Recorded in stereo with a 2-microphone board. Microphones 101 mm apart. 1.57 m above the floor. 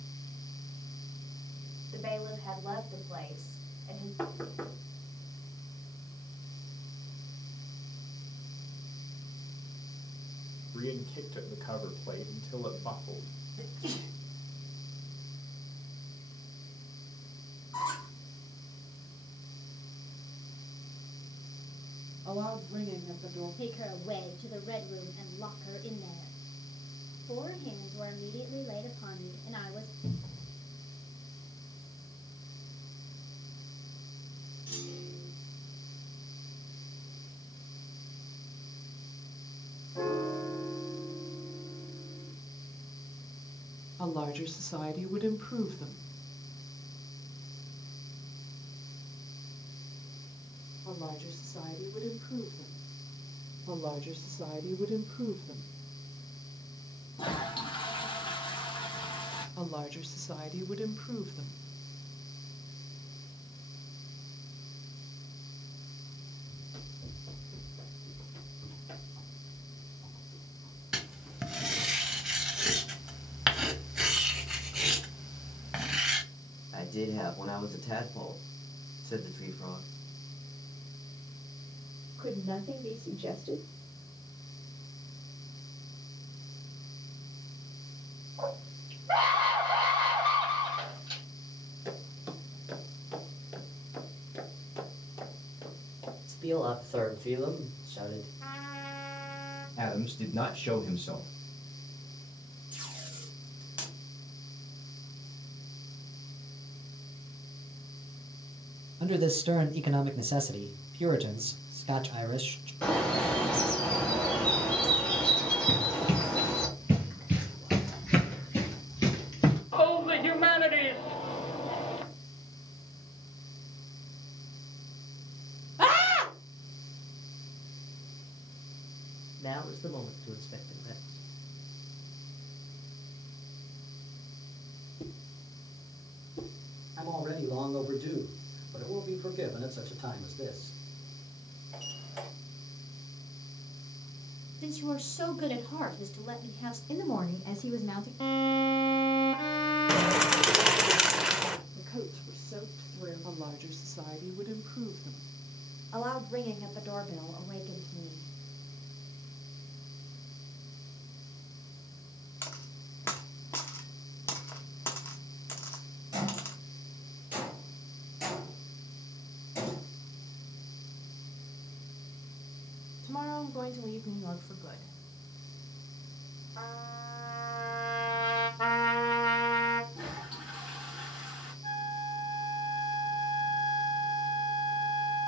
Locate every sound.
1.9 s a woman speaking: 35° right (ahead or behind), 2.5 m
4.2 s knocking: 15° left (ahead or behind), 0.8 m
10.7 s a man speaking: 50° left (ahead or behind), 0.9 m
13.6 s a sneeze: 40° right (ahead or behind), 1.9 m
17.7 s a squeak: 45° left (ahead or behind), 1.4 m
22.2 s a woman speaking: 55° right (ahead or behind), 1.9 m
23.6 s a woman speaking: 50° left (ahead or behind), 0.6 m
30.0 s a cupboard door: 45° left (ahead or behind), 0.9 m
34.7 s a clunk: 25° right (ahead or behind), 3 m
40.0 s a piano: 30° left (ahead or behind), 1.1 m
44.0 s a woman speaking: 5° left (ahead or behind), 1.1 m
50.9 s a woman speaking: 30° left (ahead or behind), 0.9 m
53.7 s a woman speaking: 65° right (ahead or behind), 1.9 m
57.2 s a toilet flushing: 50° left (ahead or behind), 0.6 m
59.6 s a woman speaking: centre (ahead or behind), 0.6 m
66.5 s running footsteps: 40° right (ahead or behind), 2.5 m; by 71.9 s 30° left (ahead or behind), 1.8 m
70.9 s writing: 5° right (ahead or behind), 0.7 m
76.7 s a man speaking: 45° left (ahead or behind), 0.9 m
82.2 s a woman speaking: 55° right (ahead or behind), 1.4 m
88.4 s a scream: 45° right (ahead or behind), 1.7 m
91.8 s footsteps: 25° right (ahead or behind), 1.6 m; by 96.2 s 45° left (ahead or behind), 2 m
96.3 s a man speaking: 40° right (ahead or behind), 2 m
98.4 s a trumpet: 20° left (ahead or behind), 0.9 m
99.8 s a man speaking: 55° left (ahead or behind), 1.2 m
102.7 s tape being pulled: 10° right (ahead or behind), 1.5 m
109.0 s a man speaking: 70° right (ahead or behind), 0.8 m
112.8 s a bird: 10° left (ahead or behind), 1.4 m
115.7 s running footsteps: 45° right (ahead or behind), 2.5 m; by 119.6 s 45° left (ahead or behind), 2 m
119.7 s a shout: 70° left (ahead or behind), 1.0 m
125.8 s a scream: 20° right (ahead or behind), 1.6 m
129.4 s a man speaking: 50° left (ahead or behind), 0.6 m
135.0 s a whoosh: 75° left (ahead or behind), 0.7 m
137.0 s a man speaking: 35° right (ahead or behind), 2.5 m
141.7 s a sliding door: centre (ahead or behind), 2 m
144.6 s a woman speaking: 80° left, 1.2 m
146.9 s a woman speaking: 40° left (ahead or behind), 0.8 m
148.2 s a violin: 50° left (ahead or behind), 0.5 m
149.9 s a bird: 5° right (ahead or behind), 0.5 m
151.8 s a woman speaking: 15° right (ahead or behind), 0.9 m
153.2 s a woman speaking: 30° right (ahead or behind), 0.7 m
155.9 s a woman speaking: 15° left (ahead or behind), 1.0 m
162.4 s a dropped coin: 20° left (ahead or behind), 0.9 m
166.1 s footsteps: 35° right (ahead or behind), 2 m; by 169.9 s 30° left (ahead or behind), 1.8 m
173.0 s a woman speaking: 30° left (ahead or behind), 0.9 m
176.6 s a trumpet: 50° left (ahead or behind), 1.3 m
178.6 s a trumpet: 40° left (ahead or behind), 1.2 m
179.9 s a toilet flushing: 10° right (ahead or behind), 1.8 m
181.6 s a flute: 75° right (ahead or behind), 1.1 m